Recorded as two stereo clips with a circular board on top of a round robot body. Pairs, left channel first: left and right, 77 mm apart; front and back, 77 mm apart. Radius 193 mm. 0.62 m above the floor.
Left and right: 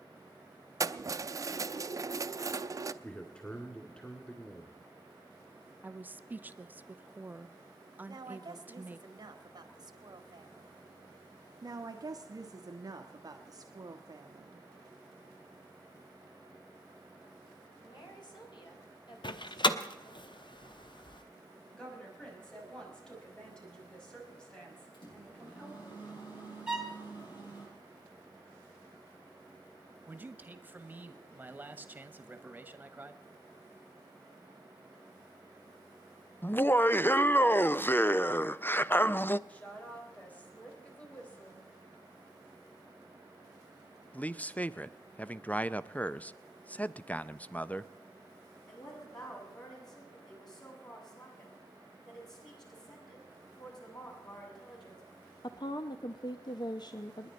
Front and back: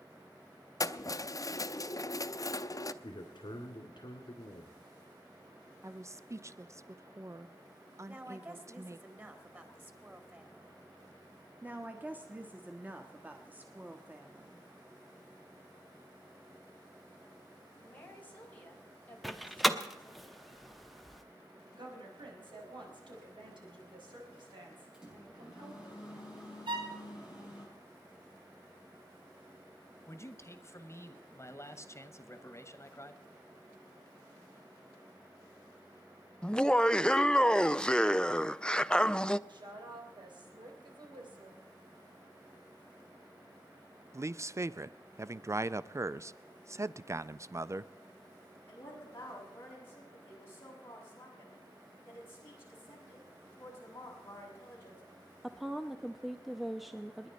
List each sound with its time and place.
0.8 s keys jangling: 45° right, 0.7 m
3.0 s a man speaking: 20° left, 2.5 m
5.8 s a woman speaking: 150° right, 0.9 m
8.1 s a woman speaking: 115° right, 2 m
11.6 s a woman speaking: 115° right, 1.3 m
17.7 s a woman speaking: 70° left, 3.5 m
19.2 s a door slam: 90° left, 1.0 m
21.7 s a woman speaking: 170° left, 6 m
24.9 s a microwave: 100° left, 6.5 m
26.7 s a violin: 170° right, 2 m
30.1 s a man speaking: 35° right, 1.5 m
36.4 s laughter: 65° left, 0.6 m
39.5 s a woman speaking: 160° left, 4 m
44.1 s a man speaking: 155° left, 0.7 m
48.7 s a woman speaking: 60° left, 6 m
55.4 s a woman speaking: 90° left, 0.8 m